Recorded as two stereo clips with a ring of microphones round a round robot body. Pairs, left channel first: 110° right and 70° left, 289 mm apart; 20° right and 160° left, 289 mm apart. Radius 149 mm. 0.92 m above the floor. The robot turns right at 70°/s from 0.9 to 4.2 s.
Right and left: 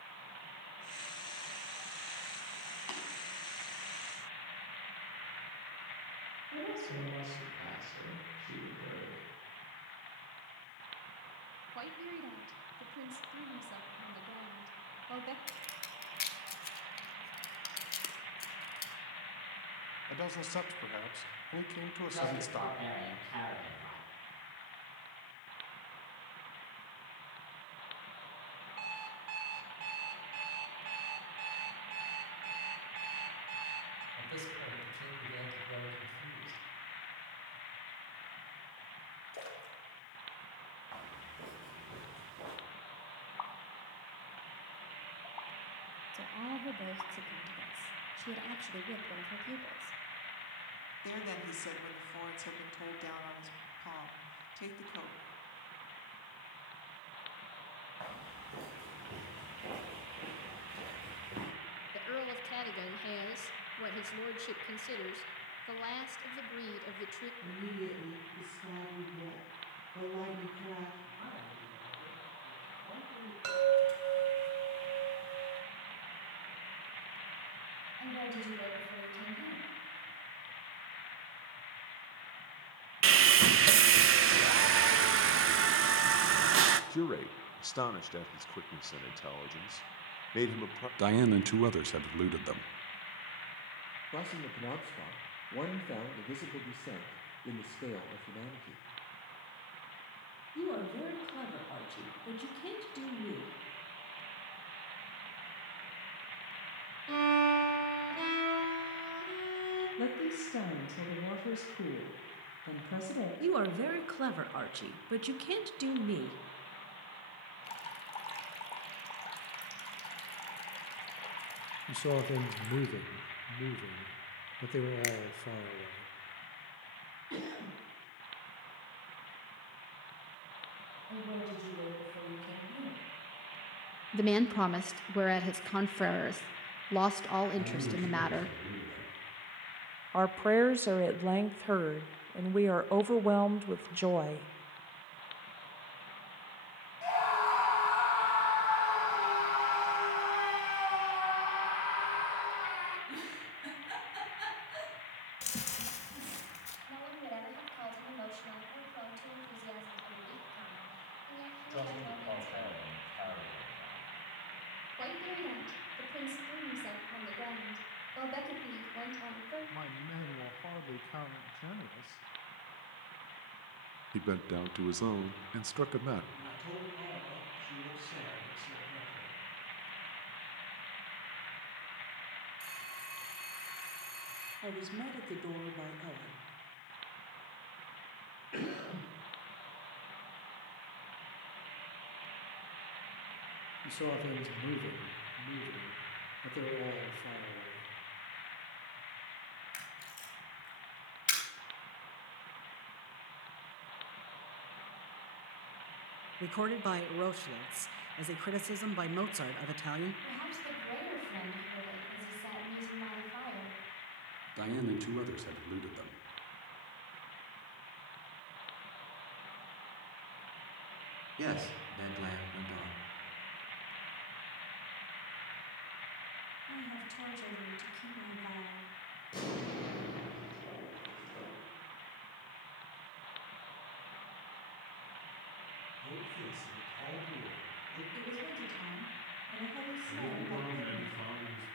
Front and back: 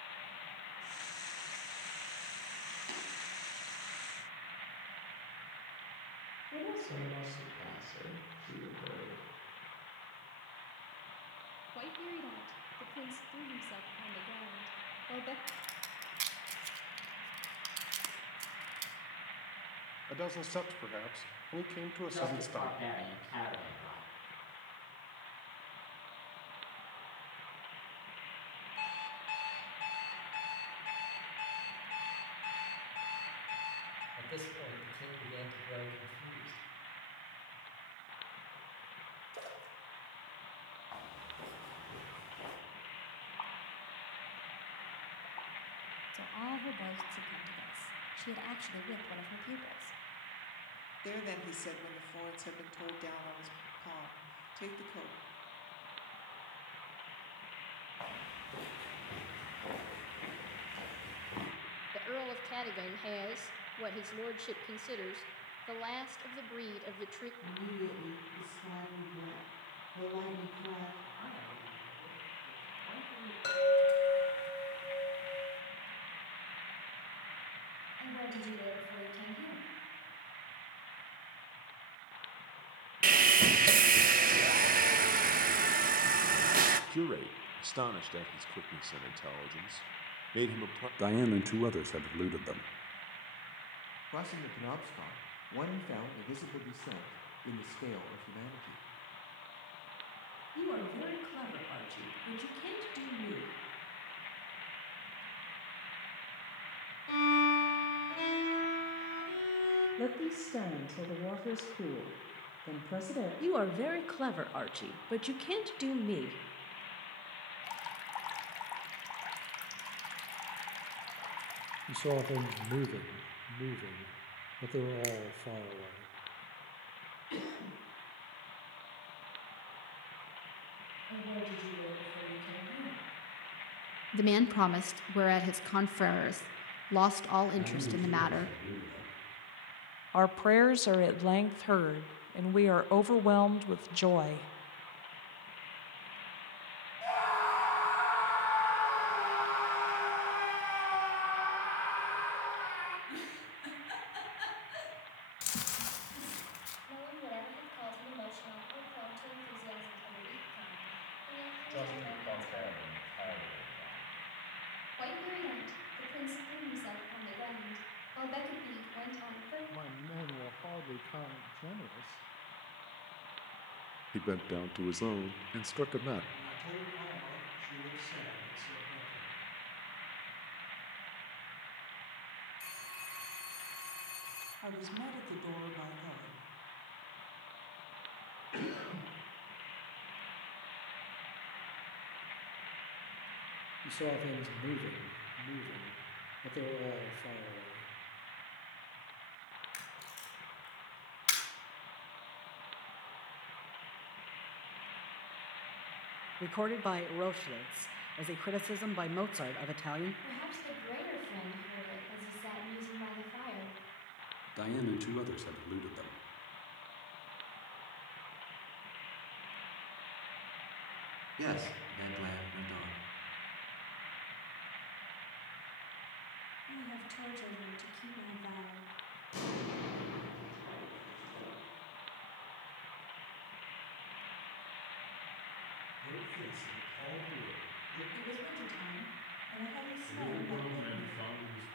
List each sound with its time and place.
2.9 s tapping: 145° right, 4 m; by 3.0 s 135° right, 4 m
6.5 s a woman speaking: 35° left, 4.5 m
11.8 s a woman speaking: 45° left, 1.9 m
15.5 s a crack: 175° right, 1.3 m
20.1 s a man speaking: 110° right, 1.3 m
22.1 s a man speaking: 20° left, 9.5 m
28.8 s an alarm clock: 25° left, 2 m
34.2 s a man speaking: 50° left, 5 m
39.3 s a splash: 150° right, 3 m
40.9 s footsteps: 10° left, 7.5 m; by 42.5 s 20° left, 9.5 m
43.4 s a pop: 90° right, 1.7 m
46.1 s a woman speaking: straight ahead, 1.4 m
51.0 s a woman speaking: 85° right, 2.0 m
58.0 s footsteps: 20° left, 7 m; by 61.5 s straight ahead, 6.5 m
61.9 s a woman speaking: 115° right, 1.1 m
67.4 s a woman speaking: 5° right, 7.5 m
71.1 s a man speaking: 5° right, 9.5 m
73.4 s a chime: 35° left, 3 m
78.0 s a woman speaking: 30° left, 6 m
83.0 s sawing: 100° left, 0.9 m
86.9 s a man speaking: 165° right, 0.6 m
91.0 s a man speaking: 75° left, 0.5 m
94.1 s a man speaking: 40° right, 1.2 m
100.5 s a woman speaking: 40° right, 3 m
107.1 s a violin: 10° right, 5 m
110.0 s a woman speaking: 100° right, 1.8 m
113.4 s a woman speaking: 70° left, 1.2 m
117.6 s dripping: 40° right, 1.5 m
121.9 s a man speaking: 140° right, 0.9 m
125.0 s a finger snap: 130° right, 0.9 m
127.3 s a cough: 10° right, 9 m
131.1 s a woman speaking: 10° left, 4.5 m
134.1 s a woman speaking: 25° right, 0.7 m
137.6 s a man speaking: 10° left, 6 m
140.1 s a woman speaking: 15° right, 0.7 m
147.0 s a scream: 105° right, 5 m
153.1 s a giggle: 10° right, 7.5 m
155.4 s chewing: 45° right, 1.2 m
156.9 s a woman speaking: 45° left, 5.5 m
161.7 s a man speaking: 90° right, 5.5 m
165.0 s a woman speaking: 10° right, 6 m
169.7 s a man speaking: 90° right, 0.8 m
174.1 s a man speaking: 70° left, 0.6 m
176.3 s a man speaking: 5° right, 6.5 m
182.6 s a phone ringing: 25° left, 8.5 m
184.6 s a woman speaking: 140° left, 2 m
188.5 s a cough: 50° right, 5 m
193.8 s a man speaking: 80° right, 2 m
199.7 s a camera shutter: 50° right, 5 m
206.4 s a man speaking: 70° left, 0.7 m
210.2 s a woman speaking: 35° left, 6 m
214.6 s a man speaking: 25° left, 1.5 m
221.4 s a man speaking: 115° left, 2 m
226.7 s a woman speaking: 80° right, 3 m
229.3 s an explosion: 35° right, 4 m
236.0 s a man speaking: 35° left, 8.5 m
238.1 s a woman speaking: 10° right, 8 m
240.1 s a man speaking: 35° left, 10 m